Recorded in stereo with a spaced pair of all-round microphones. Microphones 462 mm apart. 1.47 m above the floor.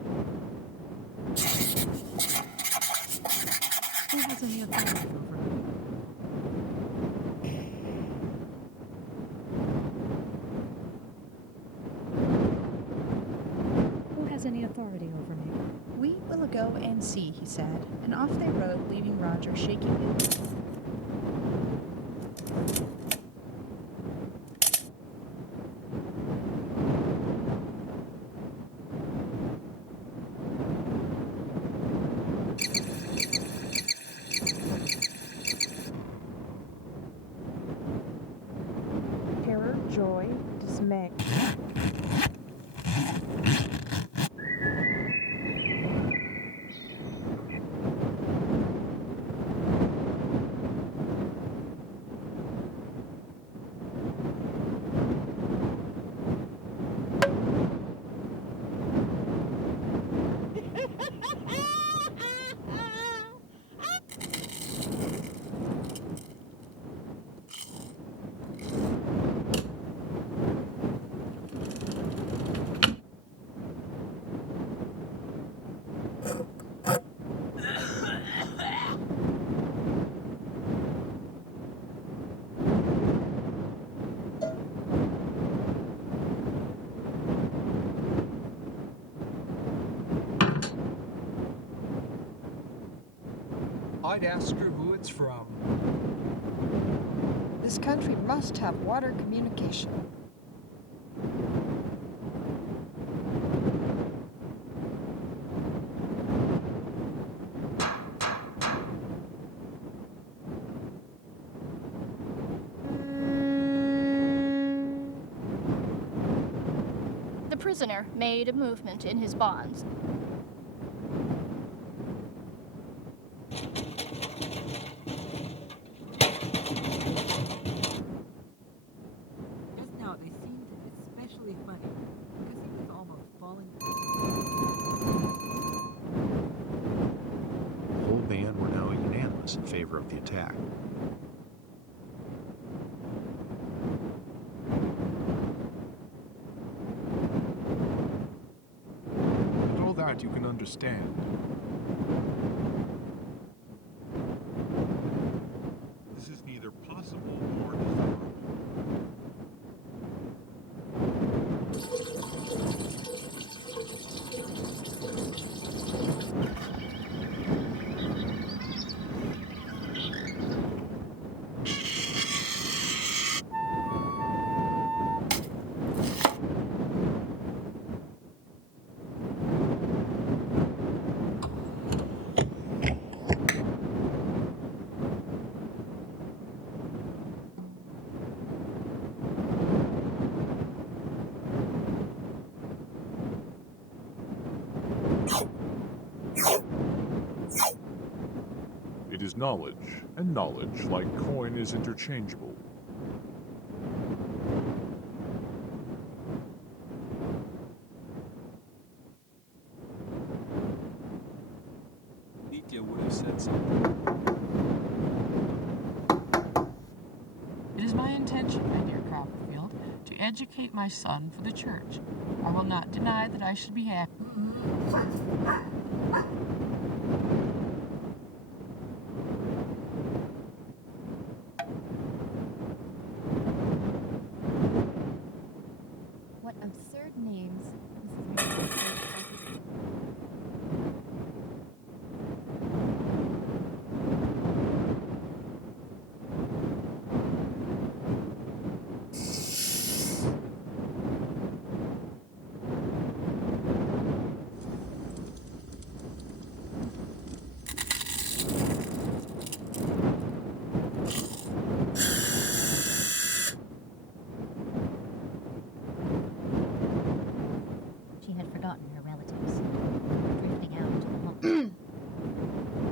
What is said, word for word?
Who has any authority over her? Who has any authority over me? We will go and see, he said, and off they rode, leaving Roger shaking him. Terror, joy, dismay. I'd ask her who it's from. This country must have water communication. The prisoner made a movement in his bonds. In favor of the attack. And all that you can understand. This is neither possible nor desirable. It is knowledge, and knowledge, like coin, is interchangeable. Nitya would have said something. It is my intention, my dear Copperfield, to educate my son for the church. I will not deny that I should be happy. Absurd names.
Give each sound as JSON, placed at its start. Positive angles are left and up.
{"t": 1.4, "sound": "writing", "side_deg": -75}
{"t": 4.1, "sound": "a woman speaking", "side_deg": -35}
{"t": 7.4, "sound": "an explosion", "side_deg": 20}
{"t": 14.2, "sound": "a woman speaking", "side_deg": -20}
{"t": 16.0, "sound": "a woman speaking", "side_deg": -80}
{"t": 20.2, "sound": "a camera shutter", "side_deg": -75}
{"t": 32.6, "sound": "an alarm", "side_deg": 20}
{"t": 35.9, "sound": "an explosion", "side_deg": 55}
{"t": 39.4, "sound": "a woman speaking", "side_deg": 80}
{"t": 41.2, "sound": "a zipper", "side_deg": 60}
{"t": 44.4, "sound": "a bird", "side_deg": 5}
{"t": 57.2, "sound": "tapping", "side_deg": 0}
{"t": 60.5, "sound": "laughter", "side_deg": -15}
{"t": 64.1, "sound": "chewing", "side_deg": -90}
{"t": 69.5, "sound": "a drawer", "side_deg": -30}
{"t": 76.2, "sound": "sawing", "side_deg": 10}
{"t": 77.6, "sound": "a cough", "side_deg": 90}
{"t": 84.4, "sound": "a cowbell", "side_deg": 10}
{"t": 90.4, "sound": "a door slam", "side_deg": 30}
{"t": 94.0, "sound": "a woman speaking", "side_deg": -65}
{"t": 97.6, "sound": "a woman speaking", "side_deg": 60}
{"t": 107.8, "sound": "a gunshot", "side_deg": -45}
{"t": 112.8, "sound": "a violin", "side_deg": -5}
{"t": 117.5, "sound": "a woman speaking", "side_deg": -75}
{"t": 123.5, "sound": "a rattle", "side_deg": 15}
{"t": 129.8, "sound": "a man speaking", "side_deg": -40}
{"t": 133.8, "sound": "a phone ringing", "side_deg": 70}
{"t": 138.0, "sound": "a man speaking", "side_deg": -45}
{"t": 149.7, "sound": "a man speaking", "side_deg": 45}
{"t": 156.1, "sound": "a man speaking", "side_deg": -35}
{"t": 161.7, "sound": "dripping", "side_deg": 10}
{"t": 166.4, "sound": "a bird", "side_deg": -75}
{"t": 171.7, "sound": "cutlery clinking", "side_deg": -45}
{"t": 173.5, "sound": "a flute", "side_deg": -60}
{"t": 175.3, "sound": "chopping", "side_deg": -50}
{"t": 181.4, "sound": "footsteps", "side_deg": -35}
{"t": 183.5, "sound": "hammering", "side_deg": 50}
{"t": 187.6, "sound": "a snare drum", "side_deg": -40}
{"t": 195.3, "sound": "tape being pulled", "side_deg": -15}
{"t": 199.1, "sound": "a man speaking", "side_deg": 5}
{"t": 212.5, "sound": "a man speaking", "side_deg": 60}
{"t": 213.8, "sound": "knocking", "side_deg": 10}
{"t": 217.8, "sound": "a woman speaking", "side_deg": -50}
{"t": 224.2, "sound": "a dog barking", "side_deg": -55}
{"t": 231.6, "sound": "tapping", "side_deg": 75}
{"t": 236.4, "sound": "a woman speaking", "side_deg": -60}
{"t": 238.4, "sound": "crushing", "side_deg": 5}
{"t": 249.1, "sound": "a hiss", "side_deg": 80}
{"t": 254.5, "sound": "a crack", "side_deg": -30}
{"t": 257.7, "sound": "chewing", "side_deg": -50}
{"t": 261.9, "sound": "a drill", "side_deg": -25}
{"t": 268.2, "sound": "a woman speaking", "side_deg": 70}
{"t": 271.4, "sound": "throat clearing", "side_deg": 0}